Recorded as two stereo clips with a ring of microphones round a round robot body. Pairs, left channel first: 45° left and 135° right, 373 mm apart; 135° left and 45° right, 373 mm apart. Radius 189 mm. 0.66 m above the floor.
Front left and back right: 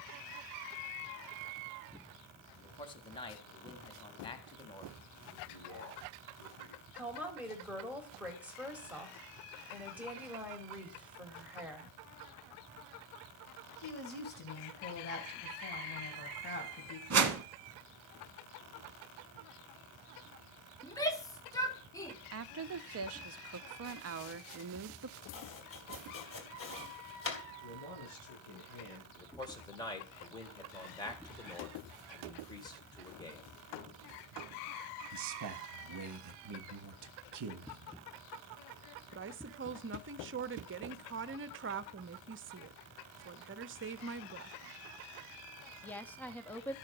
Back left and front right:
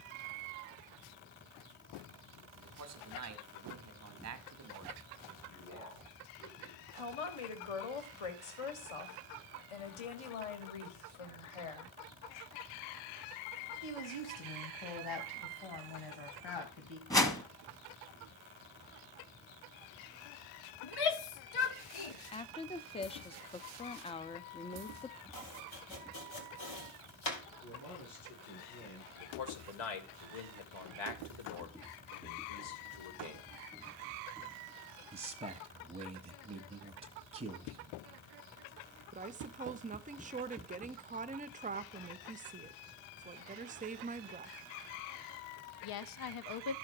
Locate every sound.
2.6 s a man speaking: 25° right, 1.4 m
5.5 s a man speaking: 85° left, 6 m
6.9 s a woman speaking: 140° left, 3 m
13.8 s a woman speaking: 110° left, 4 m
17.1 s a whoosh: 150° right, 1.4 m
20.8 s a shout: 125° left, 1.6 m
22.3 s a woman speaking: 160° right, 0.6 m
25.3 s chopping: 100° left, 2.5 m
27.6 s a man speaking: 85° left, 9.5 m
29.1 s a man speaking: 125° left, 2.5 m
35.1 s a man speaking: 115° right, 0.9 m
39.1 s a woman speaking: 100° right, 0.7 m
45.8 s a woman speaking: 130° left, 0.7 m